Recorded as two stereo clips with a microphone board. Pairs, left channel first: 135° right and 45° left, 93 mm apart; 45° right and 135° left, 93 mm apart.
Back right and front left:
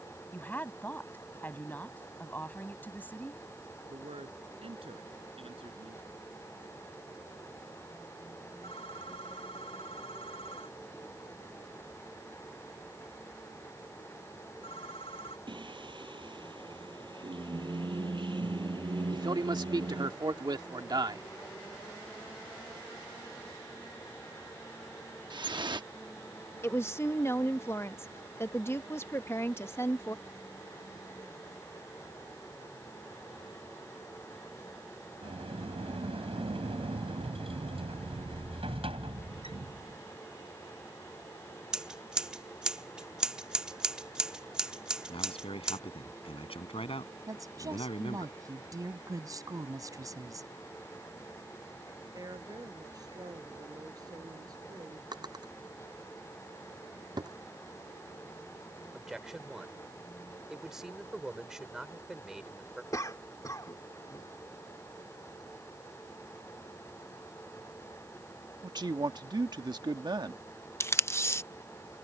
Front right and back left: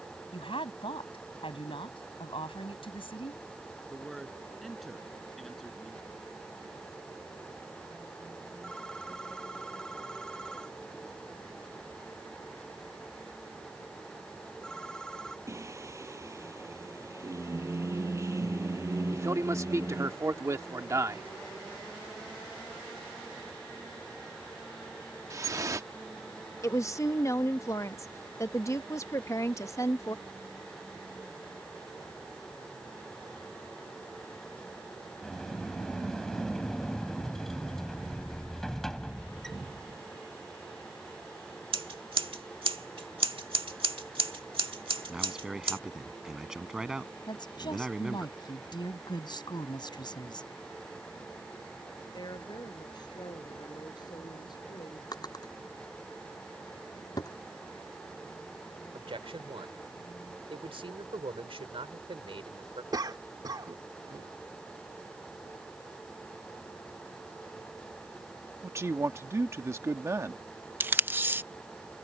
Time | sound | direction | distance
0.3 | a woman speaking | 65° right | ?
3.9 | a man speaking | 45° left | ?
8.6 | a phone ringing | 125° right | ?
15.5 | singing | 75° left | ?
19.1 | a man speaking | 80° left | ?
25.3 | dripping | 80° left | ?
26.6 | a woman speaking | 85° right | ?
35.2 | a sliding door | 40° left | ?
41.7 | scissors | 125° left | ?
45.1 | a man speaking | 140° right | ?
47.3 | a woman speaking | 5° right | ?
52.1 | a woman speaking | 5° right | ?
55.1 | a drawer | straight ahead | ?
58.9 | a man speaking | 130° left | ?
62.9 | a cough | 175° left | ?
68.6 | a man speaking | 80° left | ?
70.8 | tape being pulled | 175° right | ?